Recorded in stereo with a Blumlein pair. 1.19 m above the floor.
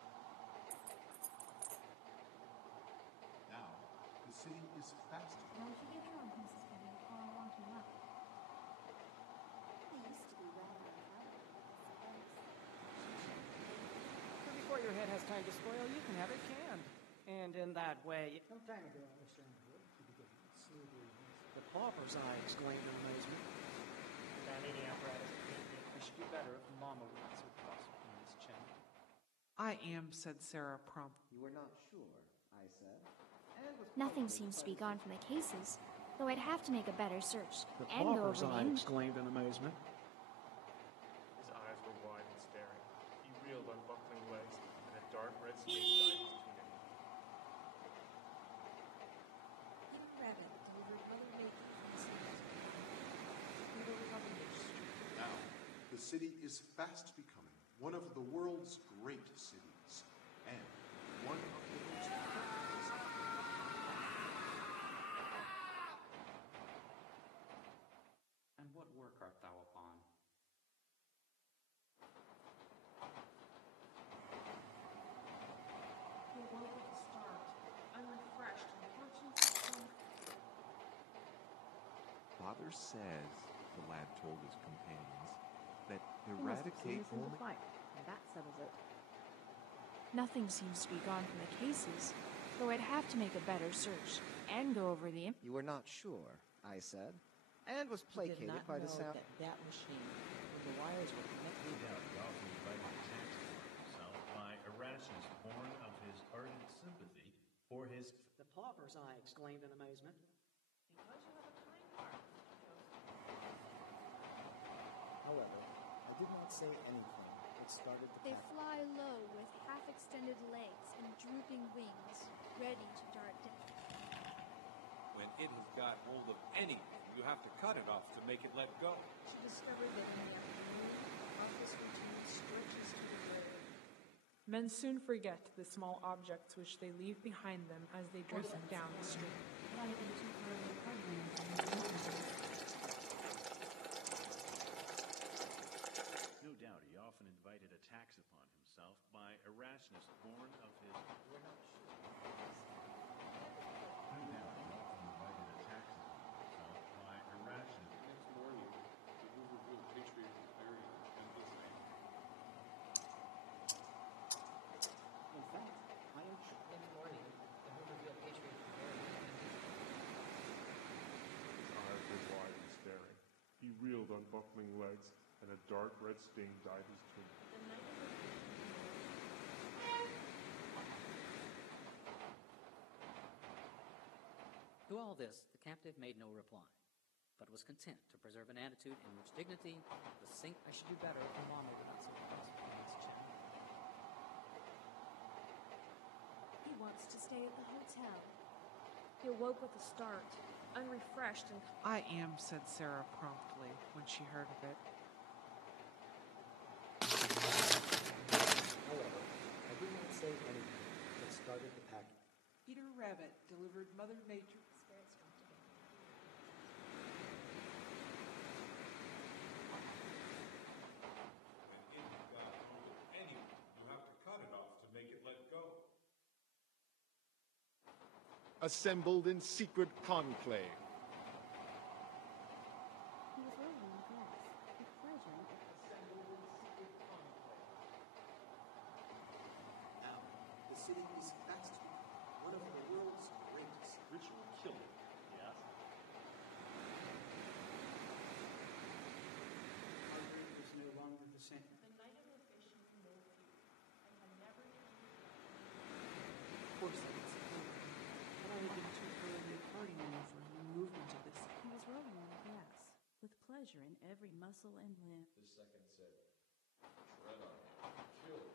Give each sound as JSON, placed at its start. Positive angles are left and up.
{"t": 0.7, "sound": "keys jangling", "azimuth_deg": -50, "distance_m": 0.9}
{"t": 3.5, "sound": "a man speaking", "azimuth_deg": 10, "distance_m": 7.0}
{"t": 5.5, "sound": "a woman speaking", "azimuth_deg": 30, "distance_m": 10.0}
{"t": 9.9, "sound": "a woman speaking", "azimuth_deg": -50, "distance_m": 3.0}
{"t": 14.5, "sound": "a man speaking", "azimuth_deg": -35, "distance_m": 1.4}
{"t": 18.5, "sound": "a man speaking", "azimuth_deg": 5, "distance_m": 4.0}
{"t": 21.6, "sound": "a man speaking", "azimuth_deg": -65, "distance_m": 1.1}
{"t": 24.4, "sound": "a man speaking", "azimuth_deg": 15, "distance_m": 5.5}
{"t": 25.9, "sound": "a man speaking", "azimuth_deg": -10, "distance_m": 3.5}
{"t": 29.6, "sound": "a woman speaking", "azimuth_deg": 20, "distance_m": 1.4}
{"t": 31.3, "sound": "a man speaking", "azimuth_deg": 50, "distance_m": 2.0}
{"t": 34.0, "sound": "a woman speaking", "azimuth_deg": -25, "distance_m": 0.9}
{"t": 37.8, "sound": "a man speaking", "azimuth_deg": -40, "distance_m": 1.4}
{"t": 41.4, "sound": "a man speaking", "azimuth_deg": -15, "distance_m": 4.5}
{"t": 45.7, "sound": "a car horn", "azimuth_deg": -15, "distance_m": 4.5}
{"t": 49.9, "sound": "a woman speaking", "azimuth_deg": -70, "distance_m": 1.8}
{"t": 53.7, "sound": "a woman speaking", "azimuth_deg": 40, "distance_m": 6.0}
{"t": 55.1, "sound": "a man speaking", "azimuth_deg": 30, "distance_m": 4.0}
{"t": 61.9, "sound": "a scream", "azimuth_deg": 30, "distance_m": 7.0}
{"t": 68.6, "sound": "a man speaking", "azimuth_deg": 25, "distance_m": 3.0}
{"t": 76.3, "sound": "a woman speaking", "azimuth_deg": 20, "distance_m": 8.5}
{"t": 79.4, "sound": "chewing", "azimuth_deg": 30, "distance_m": 1.0}
{"t": 82.4, "sound": "a man speaking", "azimuth_deg": 10, "distance_m": 0.7}
{"t": 86.4, "sound": "a woman speaking", "azimuth_deg": 10, "distance_m": 0.9}
{"t": 90.1, "sound": "a woman speaking", "azimuth_deg": -30, "distance_m": 0.7}
{"t": 95.4, "sound": "a man speaking", "azimuth_deg": -10, "distance_m": 0.6}
{"t": 98.1, "sound": "a woman speaking", "azimuth_deg": -50, "distance_m": 1.5}
{"t": 101.6, "sound": "a man speaking", "azimuth_deg": 15, "distance_m": 5.5}
{"t": 108.4, "sound": "a man speaking", "azimuth_deg": -40, "distance_m": 3.0}
{"t": 110.9, "sound": "a woman speaking", "azimuth_deg": 35, "distance_m": 5.5}
{"t": 115.2, "sound": "a man speaking", "azimuth_deg": 70, "distance_m": 1.0}
{"t": 118.2, "sound": "a woman speaking", "azimuth_deg": 50, "distance_m": 0.5}
{"t": 123.6, "sound": "a squeak", "azimuth_deg": 45, "distance_m": 5.0}
{"t": 125.1, "sound": "a man speaking", "azimuth_deg": -65, "distance_m": 1.0}
{"t": 129.3, "sound": "a woman speaking", "azimuth_deg": 70, "distance_m": 1.3}
{"t": 134.5, "sound": "a woman speaking", "azimuth_deg": -30, "distance_m": 1.5}
{"t": 138.3, "sound": "a woman speaking", "azimuth_deg": 25, "distance_m": 7.5}
{"t": 141.3, "sound": "boiling", "azimuth_deg": -10, "distance_m": 4.0}
{"t": 146.4, "sound": "a man speaking", "azimuth_deg": -35, "distance_m": 2.0}
{"t": 151.2, "sound": "a man speaking", "azimuth_deg": 40, "distance_m": 5.0}
{"t": 154.1, "sound": "a man speaking", "azimuth_deg": -10, "distance_m": 7.0}
{"t": 158.0, "sound": "a man speaking", "azimuth_deg": -55, "distance_m": 3.0}
{"t": 162.9, "sound": "ticking", "azimuth_deg": 70, "distance_m": 1.1}
{"t": 165.3, "sound": "a man speaking", "azimuth_deg": -45, "distance_m": 2.0}
{"t": 166.7, "sound": "a man speaking", "azimuth_deg": -5, "distance_m": 7.0}
{"t": 171.6, "sound": "a man speaking", "azimuth_deg": -50, "distance_m": 1.3}
{"t": 177.4, "sound": "a woman speaking", "azimuth_deg": 50, "distance_m": 6.5}
{"t": 179.8, "sound": "a violin", "azimuth_deg": -45, "distance_m": 1.1}
{"t": 184.9, "sound": "a man speaking", "azimuth_deg": 30, "distance_m": 1.1}
{"t": 190.7, "sound": "a man speaking", "azimuth_deg": 65, "distance_m": 0.8}
{"t": 196.7, "sound": "a woman speaking", "azimuth_deg": 60, "distance_m": 1.1}
{"t": 199.2, "sound": "a woman speaking", "azimuth_deg": -25, "distance_m": 1.5}
{"t": 201.8, "sound": "a woman speaking", "azimuth_deg": -30, "distance_m": 0.7}
{"t": 207.0, "sound": "crumpling", "azimuth_deg": -5, "distance_m": 0.9}
{"t": 208.8, "sound": "a man speaking", "azimuth_deg": -5, "distance_m": 4.5}
{"t": 212.7, "sound": "a woman speaking", "azimuth_deg": 35, "distance_m": 2.5}
{"t": 214.7, "sound": "a woman speaking", "azimuth_deg": -5, "distance_m": 7.5}
{"t": 221.7, "sound": "a man speaking", "azimuth_deg": 60, "distance_m": 5.5}
{"t": 228.6, "sound": "a man speaking", "azimuth_deg": -40, "distance_m": 0.5}
{"t": 233.4, "sound": "a woman speaking", "azimuth_deg": -60, "distance_m": 0.9}
{"t": 235.7, "sound": "a man speaking", "azimuth_deg": 35, "distance_m": 6.0}
{"t": 240.0, "sound": "a man speaking", "azimuth_deg": -65, "distance_m": 3.0}
{"t": 244.1, "sound": "a man speaking", "azimuth_deg": -30, "distance_m": 3.0}
{"t": 250.1, "sound": "a man speaking", "azimuth_deg": 55, "distance_m": 4.5}
{"t": 251.7, "sound": "a woman speaking", "azimuth_deg": 35, "distance_m": 9.0}
{"t": 256.8, "sound": "a woman speaking", "azimuth_deg": -35, "distance_m": 3.0}
{"t": 261.6, "sound": "a woman speaking", "azimuth_deg": 45, "distance_m": 0.9}
{"t": 265.4, "sound": "a man speaking", "azimuth_deg": 45, "distance_m": 5.5}